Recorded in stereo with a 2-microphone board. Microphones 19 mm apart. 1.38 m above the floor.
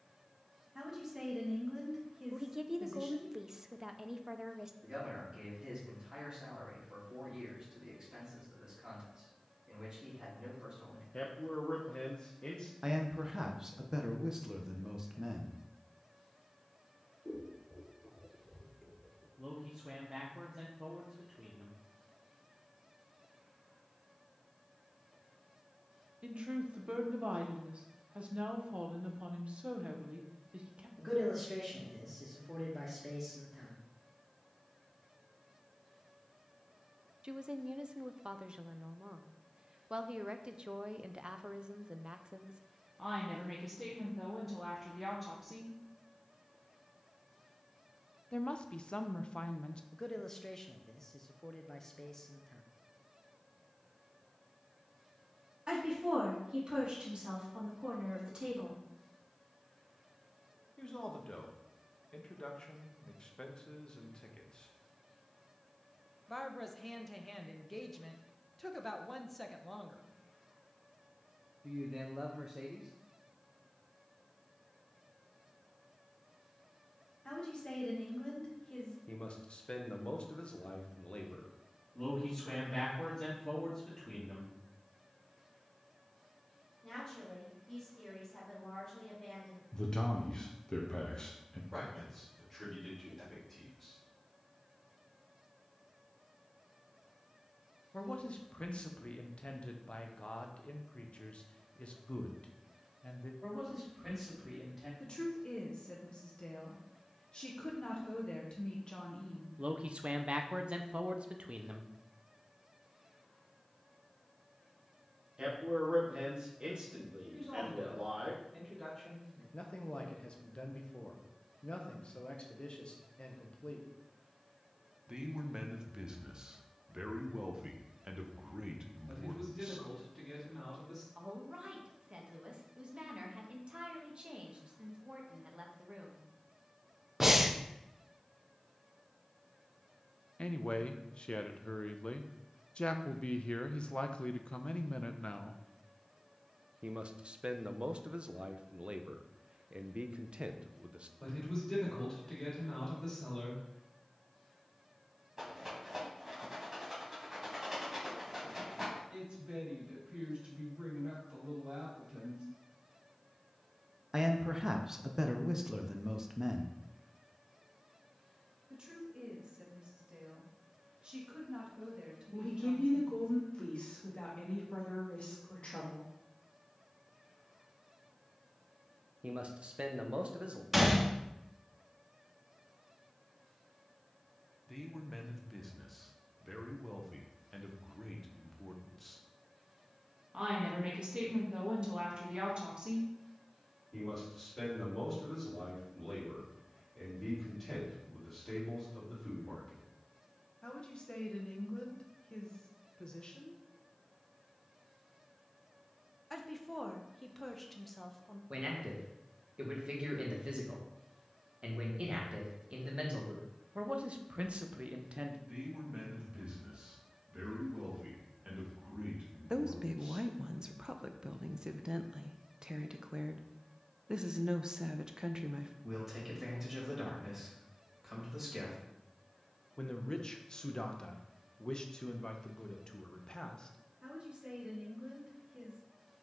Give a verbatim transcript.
How would you say it in England? We His give you the golden position? fleece without any further risk. The governor gave his entire salary for four years to the expenses of this contest, in which he had no personal interest. Kepler repents I am instantly. perhaps a better whistler than most men. Loki swam backwards and forwards between them. In truth, the burden of idleness has now fallen upon him so heavily that he A cannot. good illustration of this is afforded by space and time. She was in unison with Father Gillenormand. While he erected joy into aphorisms and maxims, I never make a statement, though, until after the autopsy. There must be some refinement. A good illustration of this is afforded by space and time. As before, he perched himself on the corner of the table. Here's all the dough. Introduction, expenses, and tickets. Barbara's hand-to-hand engagement took about one second longer. Do you then love Mercedes? How would you say it in England? His He must spend the most of his life in labor. Loki swam backwards and forwards between them. Naturally, these theories have been largely abandoned. The Tommies, their packs, and fragments attributed to Epictetus. For what is principally intended by God in creatures is good, and the, for what is principally intended... The truth is, said Missus Dale, she could not go there to meet John Eden. Loki swam backwards and forwards between them. Kepler repents instantly. Ended live. Introduction. Nothing like it has been done before. Nothing so expeditious and complete. They were men of business, very wealthy, and of great importance. But it was difficult to get him out of the... All right, said Lewis, whose manner had entirely changed since Wharton had left the room. Anyway, she added hurriedly, Jack will be here. He's likely to come any minute now. He must spend the most of his life in labor and be content with this. But it was difficult to get him out of the cellar. It's Betty that appears to be bringing up the little Appletons. I am perhaps a better whistler than most men. The truth is, said Missus Dale, she could not go there to meet We give you the golden fleece without any further risk or trouble. He must spend the most of his life. They were men of business, very wealthy, and of great importance. I never make a statement, though, until after the autopsy. He must spend the most of his life in labor and be content with the staples of the food market. How would you say it in England? His position? As before, he perched himself on... When active, it would figure in the physical, and when inactive, in the mental group. For what is principally intended... They were men of business, very wealthy, and of great importance. Those big white ones are public buildings, evidently, Terry declared. This is no savage country, my friend. We'll take advantage of the darkness. Come to the skiff. When the rich Sudatta wished to invite the Buddha to a repast... How would you say it in England? His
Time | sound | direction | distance
0.8 | a woman speaking | 25° right (ahead or behind) | 1.7 m
2.3 | a woman speaking | 25° right (ahead or behind) | 0.5 m
4.8 | a man speaking | 35° right (ahead or behind) | 3 m
11.1 | a man speaking | 45° left (ahead or behind) | 0.8 m
12.8 | a man speaking | 20° right (ahead or behind) | 0.7 m
17.2 | scissors | centre (ahead or behind) | 0.7 m
19.4 | a man speaking | 30° right (ahead or behind) | 1.0 m
26.2 | a woman speaking | 75° right (ahead or behind) | 1.0 m
31.0 | a man speaking | 5° right (ahead or behind) | 1.6 m
37.2 | a woman speaking | 50° right (ahead or behind) | 0.5 m
43.0 | a woman speaking | 10° right (ahead or behind) | 1.0 m
48.3 | a woman speaking | 55° left (ahead or behind) | 0.5 m
49.9 | a man speaking | 25° left (ahead or behind) | 0.5 m
55.7 | a woman speaking | 50° right (ahead or behind) | 3 m
60.8 | a man speaking | 50° left (ahead or behind) | 1.0 m
66.3 | a woman speaking | 10° left (ahead or behind) | 0.7 m
71.6 | a man speaking | 30° right (ahead or behind) | 0.7 m
77.2 | a woman speaking | 45° left (ahead or behind) | 1.7 m
79.1 | a man speaking | 60° left (ahead or behind) | 1.0 m
82.0 | a man speaking | 20° left (ahead or behind) | 2.5 m
86.8 | a woman speaking | 25° left (ahead or behind) | 2.5 m
89.7 | a man speaking | 30° left (ahead or behind) | 0.8 m
91.7 | a man speaking | 20° left (ahead or behind) | 3 m
97.9 | a man speaking | 70° left (ahead or behind) | 0.8 m
103.4 | a man speaking | 5° right (ahead or behind) | 3.5 m
105.0 | a woman speaking | 45° left (ahead or behind) | 1.0 m
109.6 | a man speaking | 70° right (ahead or behind) | 0.7 m
115.4 | a man speaking | 45° right (ahead or behind) | 2.5 m
117.3 | a man speaking | 15° left (ahead or behind) | 3 m
119.5 | a man speaking | 60° left (ahead or behind) | 1.0 m
125.1 | a man speaking | 35° right (ahead or behind) | 0.9 m
129.1 | a man speaking | centre (ahead or behind) | 3 m
131.2 | a woman speaking | 65° right (ahead or behind) | 1.2 m
137.2 | breathing | 15° right (ahead or behind) | 0.5 m
140.4 | a man speaking | 60° left (ahead or behind) | 0.5 m
146.8 | a man speaking | 60° right (ahead or behind) | 0.5 m
151.2 | a man speaking | 30° left (ahead or behind) | 2.5 m
155.4 | a rattle | 15° right (ahead or behind) | 2.5 m
159.1 | a woman speaking | 60° right (ahead or behind) | 3.5 m
164.1 | a man speaking | 20° right (ahead or behind) | 0.5 m
168.7 | a woman speaking | 45° right (ahead or behind) | 1.7 m
172.3 | a woman speaking | 70° left (ahead or behind) | 1.8 m
179.2 | a man speaking | 75° right (ahead or behind) | 0.9 m
180.7 | a gunshot | 5° right (ahead or behind) | 0.9 m
184.7 | a man speaking | centre (ahead or behind) | 0.9 m
190.3 | a woman speaking | 55° right (ahead or behind) | 1.8 m
193.9 | a man speaking | 15° left (ahead or behind) | 3.5 m
200.6 | a woman speaking | 40° left (ahead or behind) | 1.0 m
206.3 | a woman speaking | 5° left (ahead or behind) | 0.8 m
208.5 | a man speaking | 65° right (ahead or behind) | 1.7 m
213.8 | a man speaking | 80° right | 0.7 m
215.5 | a man speaking | 60° right (ahead or behind) | 2 m
219.5 | a woman speaking | 45° right (ahead or behind) | 0.6 m
225.8 | a man speaking | 20° right (ahead or behind) | 2.5 m
229.8 | a man speaking | 35° left (ahead or behind) | 0.7 m
234.0 | a woman speaking | 70° right (ahead or behind) | 2.5 m